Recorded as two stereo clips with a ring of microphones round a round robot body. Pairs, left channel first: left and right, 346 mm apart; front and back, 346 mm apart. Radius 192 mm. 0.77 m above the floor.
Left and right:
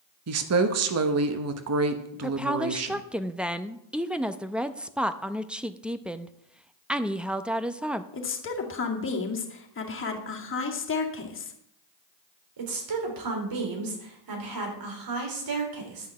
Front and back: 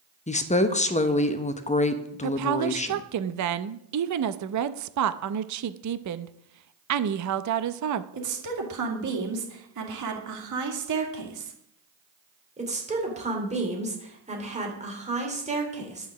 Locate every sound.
0.3 s a woman speaking: 65° right, 1.1 m
2.2 s a woman speaking: 175° right, 0.7 m
8.1 s a woman speaking: 145° left, 2.5 m
12.6 s a woman speaking: 110° right, 3.5 m